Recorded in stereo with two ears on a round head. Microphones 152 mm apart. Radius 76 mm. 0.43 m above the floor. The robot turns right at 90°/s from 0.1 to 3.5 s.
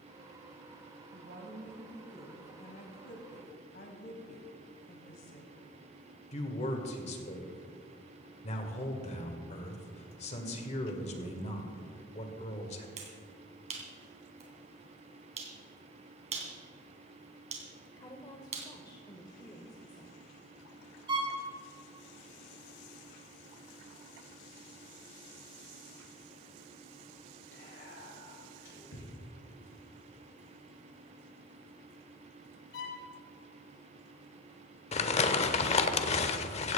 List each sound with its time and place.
1.1 s a woman speaking: 100° right, 2.5 m; by 5.5 s 115° left, 2.5 m
6.3 s a man speaking: 40° left (ahead or behind), 2.0 m
13.0 s a finger snap: 40° right (ahead or behind), 3 m
18.0 s a woman speaking: 25° left (ahead or behind), 1.2 m
21.1 s a violin: 30° right (ahead or behind), 4 m
27.5 s whispering: 80° left, 6.5 m
32.7 s a violin: 80° left, 3 m
34.9 s crumpling: 40° left (ahead or behind), 0.8 m